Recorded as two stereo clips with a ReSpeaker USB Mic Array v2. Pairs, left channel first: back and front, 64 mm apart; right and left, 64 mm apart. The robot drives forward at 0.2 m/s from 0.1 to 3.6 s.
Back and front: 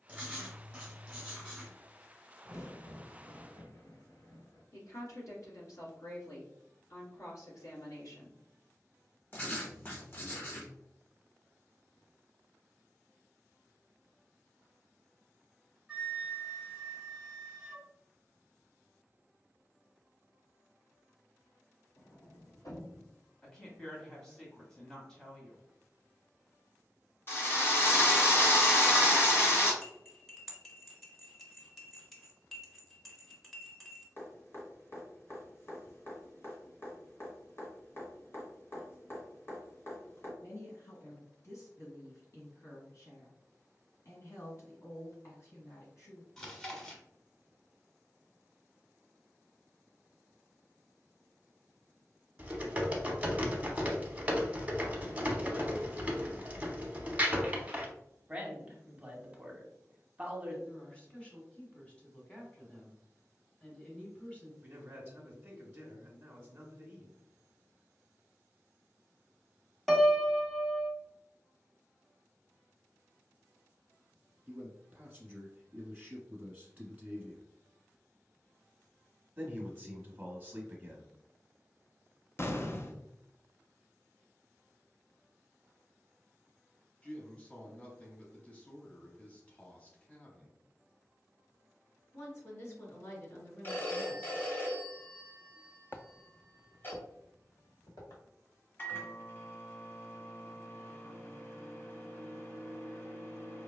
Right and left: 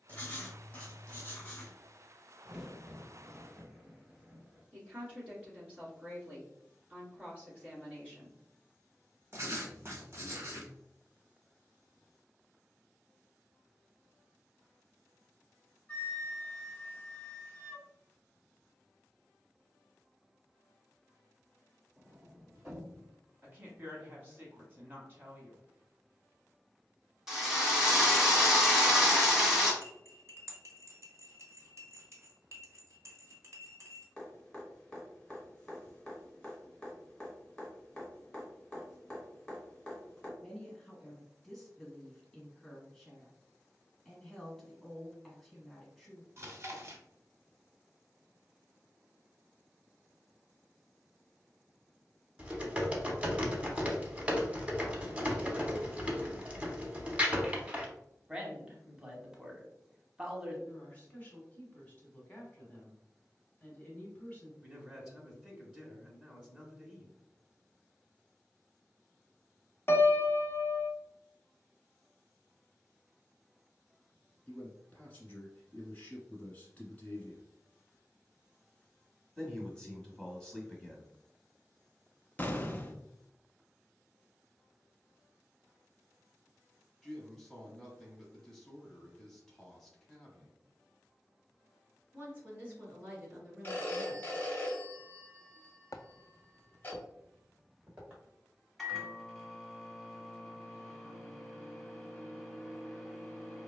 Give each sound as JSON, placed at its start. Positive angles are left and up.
{"t": 0.1, "sound": "writing", "azimuth_deg": -45, "distance_m": 1.7}
{"t": 2.5, "sound": "a crack", "azimuth_deg": 170, "distance_m": 1.0}
{"t": 4.7, "sound": "a woman speaking", "azimuth_deg": 155, "distance_m": 2.0}
{"t": 9.3, "sound": "writing", "azimuth_deg": 130, "distance_m": 1.3}
{"t": 15.9, "sound": "a flute", "azimuth_deg": -50, "distance_m": 0.9}
{"t": 22.0, "sound": "a sliding door", "azimuth_deg": 155, "distance_m": 1.9}
{"t": 23.4, "sound": "a woman speaking", "azimuth_deg": 110, "distance_m": 1.8}
{"t": 27.3, "sound": "a drill", "azimuth_deg": 170, "distance_m": 1.7}
{"t": 29.8, "sound": "cutlery clinking", "azimuth_deg": 95, "distance_m": 1.0}
{"t": 34.2, "sound": "dripping", "azimuth_deg": -165, "distance_m": 1.5}
{"t": 40.4, "sound": "a woman speaking", "azimuth_deg": -175, "distance_m": 1.9}
{"t": 46.4, "sound": "chewing", "azimuth_deg": 110, "distance_m": 1.1}
{"t": 52.4, "sound": "typing on a keyboard", "azimuth_deg": 40, "distance_m": 0.9}
{"t": 58.3, "sound": "a man speaking", "azimuth_deg": 30, "distance_m": 1.1}
{"t": 60.6, "sound": "a woman speaking", "azimuth_deg": -130, "distance_m": 1.5}
{"t": 64.6, "sound": "a man speaking", "azimuth_deg": 30, "distance_m": 1.0}
{"t": 69.9, "sound": "a piano", "azimuth_deg": -95, "distance_m": 0.6}
{"t": 74.5, "sound": "a man speaking", "azimuth_deg": -45, "distance_m": 1.3}
{"t": 79.4, "sound": "a man speaking", "azimuth_deg": -20, "distance_m": 1.3}
{"t": 82.4, "sound": "an explosion", "azimuth_deg": -145, "distance_m": 0.6}
{"t": 87.0, "sound": "a man speaking", "azimuth_deg": -165, "distance_m": 1.2}
{"t": 92.1, "sound": "a woman speaking", "azimuth_deg": 145, "distance_m": 2.0}
{"t": 93.6, "sound": "a phone ringing", "azimuth_deg": -140, "distance_m": 1.2}
{"t": 95.9, "sound": "footsteps", "azimuth_deg": -125, "distance_m": 0.6}
{"t": 98.8, "sound": "a microwave", "azimuth_deg": -175, "distance_m": 1.4}